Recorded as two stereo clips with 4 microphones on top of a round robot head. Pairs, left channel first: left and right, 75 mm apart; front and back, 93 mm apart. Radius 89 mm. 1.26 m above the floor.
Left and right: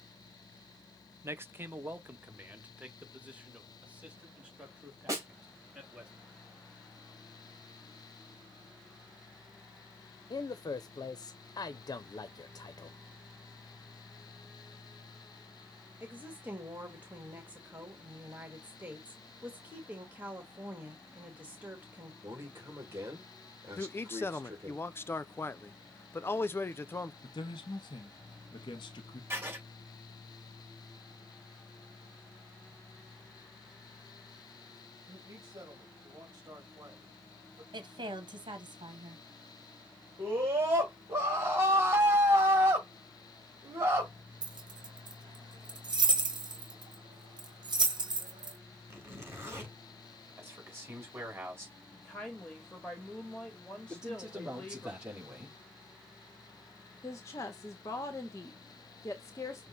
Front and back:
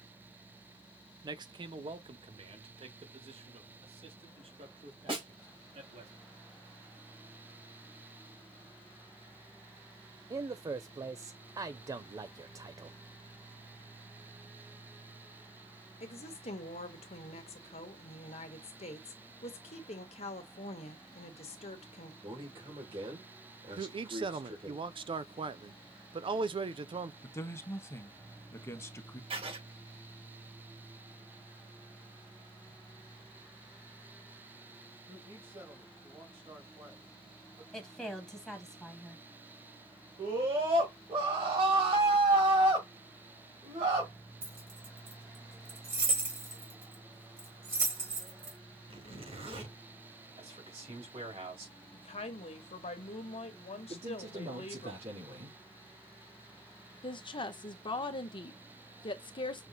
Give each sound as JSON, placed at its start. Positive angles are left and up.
{"t": 1.2, "sound": "a man speaking", "azimuth_deg": -140, "distance_m": 0.7}
{"t": 5.1, "sound": "a snare drum", "azimuth_deg": -135, "distance_m": 2.0}
{"t": 10.3, "sound": "a man speaking", "azimuth_deg": 130, "distance_m": 0.6}
{"t": 16.0, "sound": "a woman speaking", "azimuth_deg": -15, "distance_m": 1.2}
{"t": 22.2, "sound": "a man speaking", "azimuth_deg": -145, "distance_m": 2.5}
{"t": 23.8, "sound": "a man speaking", "azimuth_deg": 150, "distance_m": 0.6}
{"t": 27.2, "sound": "a man speaking", "azimuth_deg": 60, "distance_m": 1.1}
{"t": 29.3, "sound": "writing", "azimuth_deg": -150, "distance_m": 3.5}
{"t": 35.1, "sound": "a man speaking", "azimuth_deg": -135, "distance_m": 2.0}
{"t": 37.7, "sound": "a woman speaking", "azimuth_deg": -85, "distance_m": 1.1}
{"t": 40.2, "sound": "a scream", "azimuth_deg": -140, "distance_m": 2.5}
{"t": 44.4, "sound": "keys jangling", "azimuth_deg": -110, "distance_m": 1.2}
{"t": 48.9, "sound": "a zipper", "azimuth_deg": -145, "distance_m": 4.5}
{"t": 50.4, "sound": "a man speaking", "azimuth_deg": -150, "distance_m": 3.5}
{"t": 51.9, "sound": "a woman speaking", "azimuth_deg": 10, "distance_m": 1.4}
{"t": 53.9, "sound": "a man speaking", "azimuth_deg": -165, "distance_m": 3.5}
{"t": 57.0, "sound": "a woman speaking", "azimuth_deg": 35, "distance_m": 1.0}